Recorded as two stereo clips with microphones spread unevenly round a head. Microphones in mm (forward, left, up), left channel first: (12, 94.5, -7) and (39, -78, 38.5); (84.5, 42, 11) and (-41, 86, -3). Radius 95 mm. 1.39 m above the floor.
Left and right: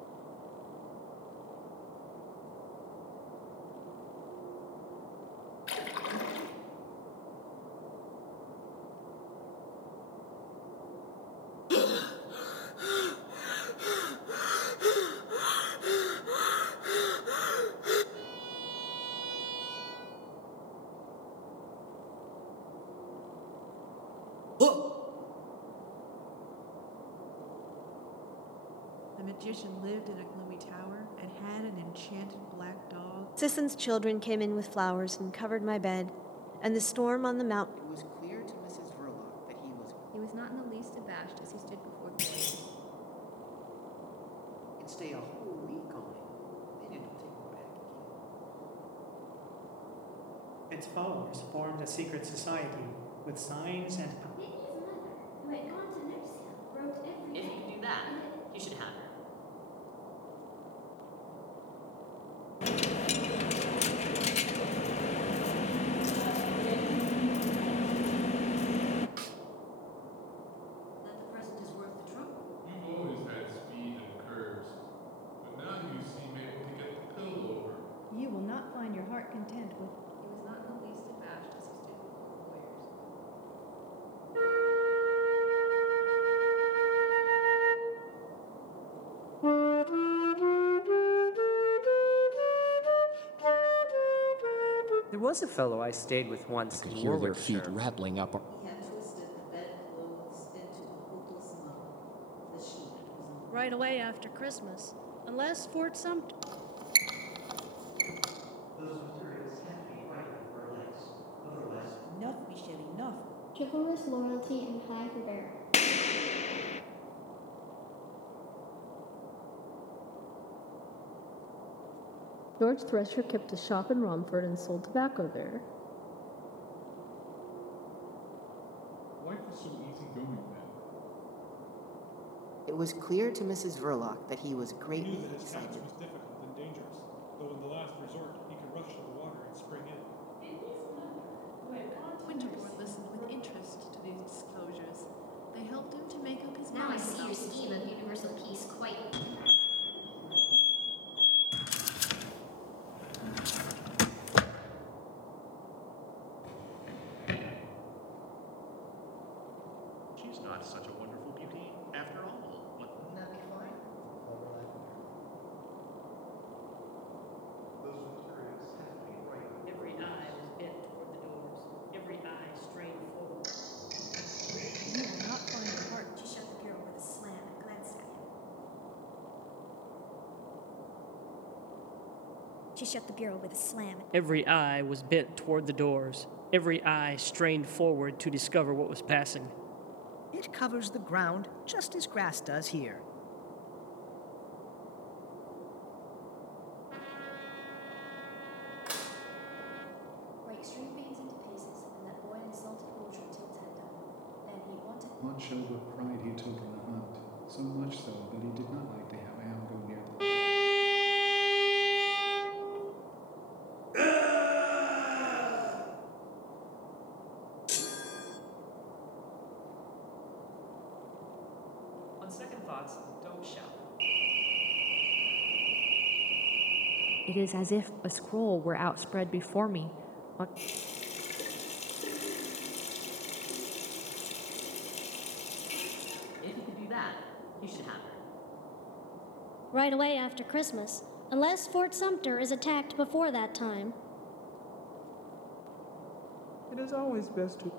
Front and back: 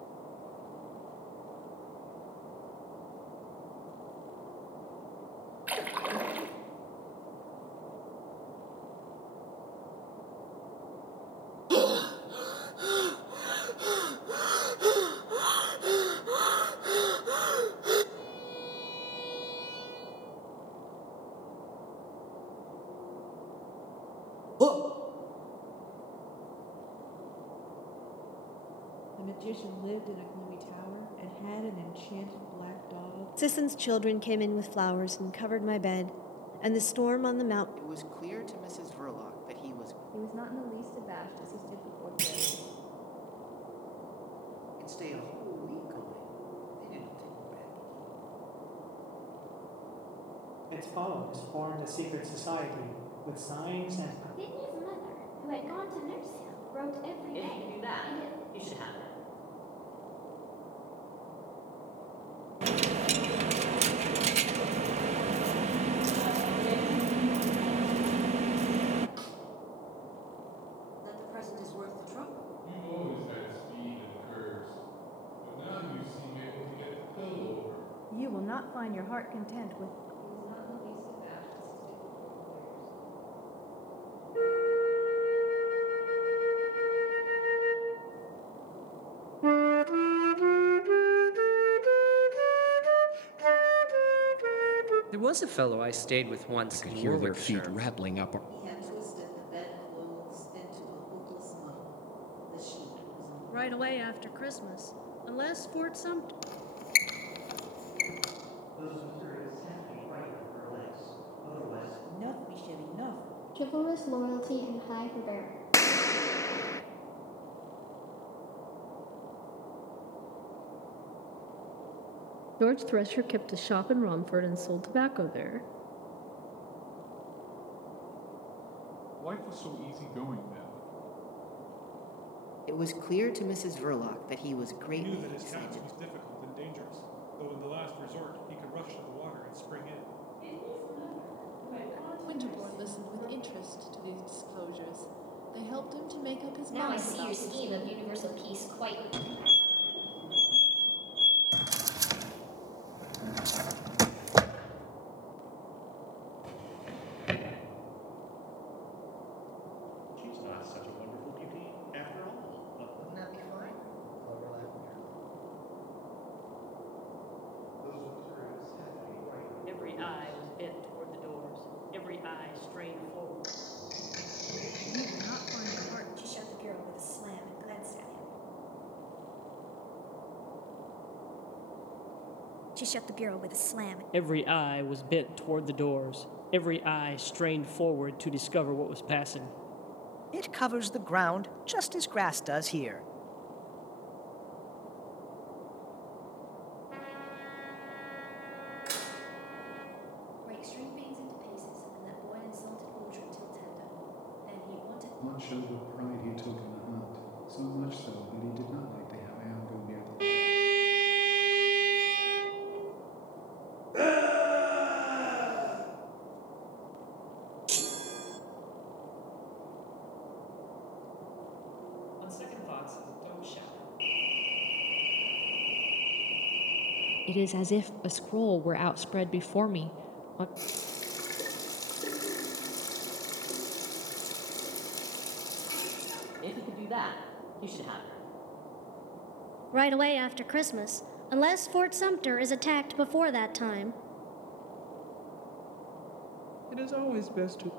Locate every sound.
5.7 s a splash: 80° left, 2.5 m
11.7 s breathing: 115° left, 0.7 m
18.1 s a violin: 90° right, 3 m
24.6 s a shout: 125° right, 1.7 m
29.2 s a woman speaking: 85° right, 2 m
33.4 s a woman speaking: 10° left, 0.7 m
37.8 s a man speaking: 70° left, 2.5 m
40.1 s a woman speaking: 125° right, 2 m
42.2 s a clunk: 145° left, 1.9 m
44.8 s a man speaking: 170° right, 4 m
50.7 s a man speaking: 130° right, 3.5 m
54.4 s a woman speaking: 75° left, 4.5 m
57.3 s a man speaking: 100° right, 5 m
62.6 s a dropped coin: 160° left, 0.8 m
69.2 s a snare drum: 130° right, 1.2 m
71.0 s a woman speaking: 95° left, 4 m
72.6 s a man speaking: 85° right, 9.5 m
78.1 s a woman speaking: 55° left, 1.6 m
80.2 s a woman speaking: 80° right, 7 m
84.3 s a flute: 70° right, 1.4 m
89.4 s a flute: 160° left, 0.6 m
95.1 s a man speaking: straight behind, 0.7 m
96.7 s a man speaking: 15° right, 0.8 m
98.5 s a woman speaking: 145° left, 4.5 m
103.5 s a woman speaking: 40° right, 0.9 m
106.4 s a squeak: 15° right, 1.7 m
108.8 s a man speaking: 135° right, 9.5 m
112.0 s a woman speaking: 140° right, 2.5 m
113.5 s a woman speaking: 40° left, 2.5 m
115.7 s an explosion: 40° left, 1.0 m
122.6 s a woman speaking: 170° left, 0.6 m
129.2 s a man speaking: 70° left, 2.5 m
132.7 s a man speaking: 10° right, 1.4 m
134.9 s a man speaking: 155° left, 2 m
140.4 s a woman speaking: 140° right, 9 m
142.3 s a woman speaking: 105° left, 3.5 m
146.7 s a woman speaking: 120° left, 7 m
149.1 s a fire alarm: 115° left, 7 m
151.5 s a drawer: 100° left, 0.9 m
156.4 s a drawer: 75° left, 4.5 m
160.2 s a man speaking: 75° right, 2.5 m
163.0 s a man speaking: 150° left, 7 m
167.8 s a man speaking: 60° right, 4.5 m
169.7 s a man speaking: 60° left, 5 m
173.4 s typing on a keyboard: 45° right, 8.5 m
174.9 s a woman speaking: 35° right, 2.5 m
176.2 s a woman speaking: 125° left, 6 m
182.8 s a woman speaking: 155° left, 0.8 m
184.1 s a man speaking: 45° right, 0.5 m
190.3 s a man speaking: 65° left, 0.6 m
196.9 s a trumpet: 110° right, 3 m
198.9 s dishes clattering: 160° right, 3.5 m
200.5 s a woman speaking: 155° right, 4 m
205.2 s a man speaking: 45° right, 2.5 m
210.2 s a violin: straight behind, 0.8 m
213.9 s a shout: 130° right, 5 m
217.7 s a chime: 135° left, 1.2 m
222.2 s a man speaking: 15° left, 7.5 m
224.0 s an alarm: 50° right, 5.5 m
227.3 s a woman speaking: 25° left, 0.5 m
230.6 s a running tap: 45° left, 3 m
236.4 s a man speaking: 110° left, 2 m
239.7 s a woman speaking: 150° left, 0.8 m
246.7 s a woman speaking: 170° left, 1.7 m